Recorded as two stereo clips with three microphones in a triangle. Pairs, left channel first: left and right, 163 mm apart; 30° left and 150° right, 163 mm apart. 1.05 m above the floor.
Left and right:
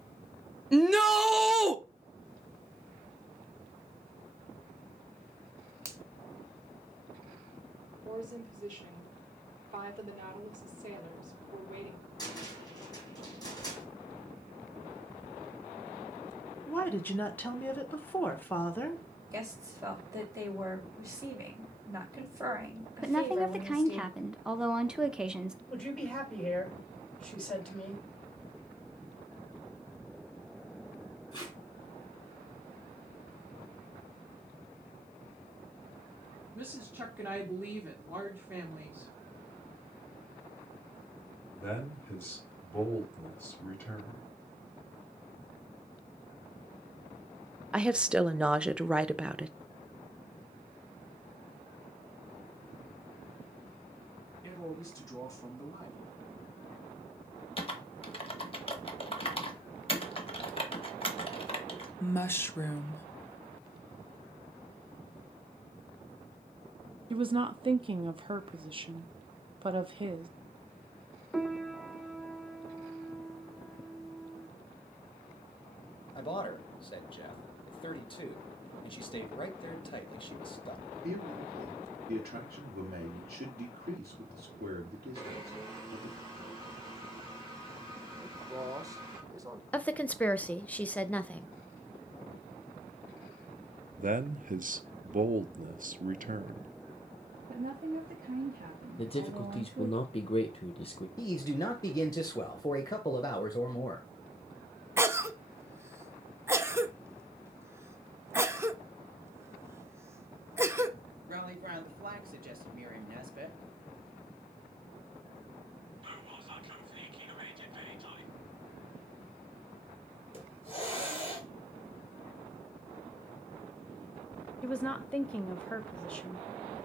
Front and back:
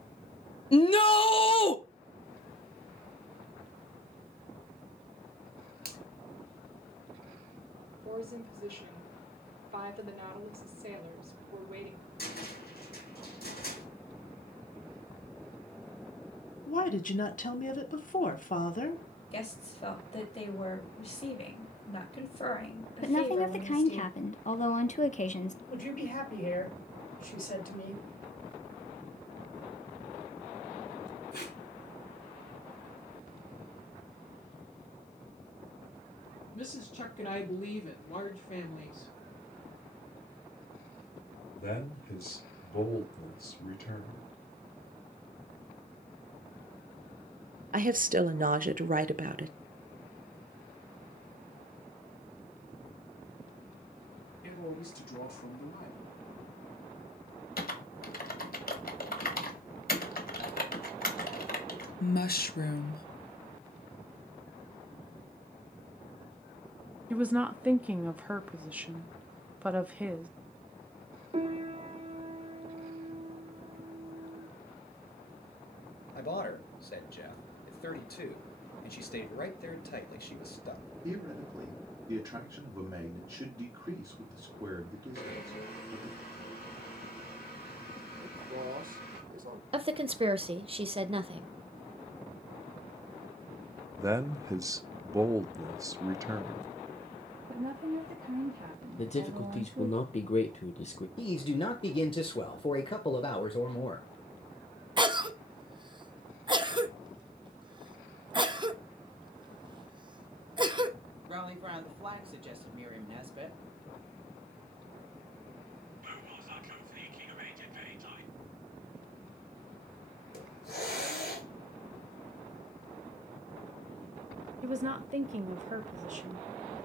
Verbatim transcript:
No! Oars in position. Five of the Nautilus' sailors were waiting. Why did you not tell me of it before, Father? Guests felt that they were receiving, not conferring. But nothing of the kind happened, although on two occasions. Would you be happy here? She said to me. Missus Chuck and I believe in large families. Then his boldness returned. I have still a nausea to write about it. And always to draw from the Bible. Mushroom. He was not thinking of her position, but of his. I bought her, said Jeff, at thirty-two, and she stayed right there tight like she was stuck. Theoretically, the attraction of a magnet should decrease with the square of the distance. The cross is on. Of the conspiracy, she said nothing. Then his boldness returned. But nothing of the kind happened. The difficulties will not be great to a discreet. These do not begin to swell for a couple of hours or more. Rally around the flag, suggested Miriam Nesbitt. He was not thinking of her position,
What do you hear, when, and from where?
0.7 s a shout: 5° right, 0.6 m
5.8 s a finger snap: 165° right, 1.0 m
8.0 s a woman speaking: 130° right, 2.5 m
12.2 s a cupboard door: 25° left, 3.5 m
16.7 s a woman speaking: 15° left, 1.0 m
19.3 s a woman speaking: 20° right, 2.5 m
23.0 s a woman speaking: 5° right, 0.8 m
25.7 s a man speaking: 5° left, 4.5 m
31.3 s tape being pulled: 25° left, 4 m
36.5 s a woman speaking: 10° right, 2 m
41.6 s a man speaking: 15° left, 3.5 m
47.7 s a woman speaking: 175° right, 0.5 m
54.4 s a man speaking: 25° left, 4 m
57.6 s typing on a keyboard: 40° left, 1.2 m
62.0 s a woman speaking: 15° left, 0.7 m
67.1 s a woman speaking: 75° right, 0.7 m
71.3 s a piano: straight behind, 0.5 m
76.2 s a man speaking: 35° left, 1.3 m
81.0 s a man speaking: 90° right, 1.8 m
85.2 s a blender: 35° left, 2.5 m
88.2 s a man speaking: 155° right, 0.8 m
89.7 s a woman speaking: 170° left, 0.7 m
94.0 s a man speaking: 85° right, 0.6 m
97.5 s a woman speaking: 120° right, 1.1 m
99.0 s a man speaking: 55° left, 0.6 m
101.2 s a man speaking: 45° left, 0.9 m
105.0 s a cough: 145° right, 0.6 m
111.3 s a woman speaking: 100° right, 1.3 m
116.0 s whispering: 145° right, 1.1 m
120.3 s a hiss: 35° left, 2.5 m
124.6 s a woman speaking: 175° left, 0.6 m